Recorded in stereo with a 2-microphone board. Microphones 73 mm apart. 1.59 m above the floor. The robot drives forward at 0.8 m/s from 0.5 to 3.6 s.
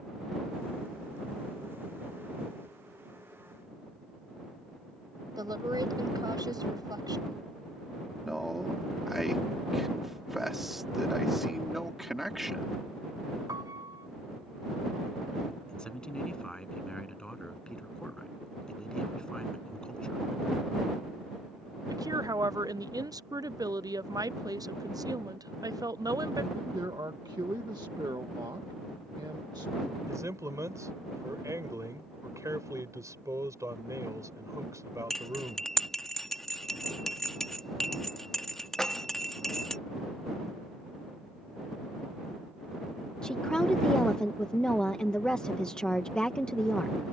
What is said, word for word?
Deliberate and cautious reflection. No, I confess that I see no connection. In seventeen eighty-five, he married a daughter of Peter Kortright, a lady of refinement and culture. Here, however, in the inscrutability of my place of concealment, I felt no embarrassment. There are Killy the sparrow hawk and Spook. His implements for angling were carefully disposed on nails and hooks about the room. She crowded the elephant with Noah and the rest of his charge back into the ark.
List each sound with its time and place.
5.4 s a woman speaking: 65° right (ahead or behind)
8.2 s a man speaking: 5° right (ahead or behind)
13.5 s a piano: 55° right (ahead or behind)
15.7 s a man speaking: 10° left (ahead or behind)
21.9 s a woman speaking: 55° right (ahead or behind)
26.5 s a man speaking: 70° right (ahead or behind)
30.1 s a man speaking: 45° right (ahead or behind)
35.1 s cutlery clinking: 5° left (ahead or behind)
38.8 s keys jangling: 5° left (ahead or behind)
43.2 s a woman speaking: 10° left (ahead or behind)